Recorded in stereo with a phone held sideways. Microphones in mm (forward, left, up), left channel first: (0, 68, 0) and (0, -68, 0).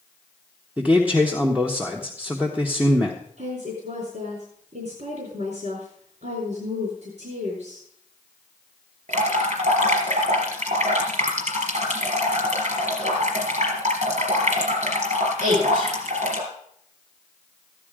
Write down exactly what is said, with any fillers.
They gave chase on both sides, so that they soon met. Hence it was that, in spite of myself, I was moved to tears. H.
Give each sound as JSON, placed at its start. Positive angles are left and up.
{"t": 0.8, "sound": "a man speaking", "side_deg": -10, "distance_m": 1.3}
{"t": 3.4, "sound": "a woman speaking", "side_deg": -65, "distance_m": 4.0}
{"t": 9.1, "sound": "dripping", "side_deg": -65, "distance_m": 3.5}
{"t": 15.4, "sound": "a woman speaking", "side_deg": -85, "distance_m": 7.5}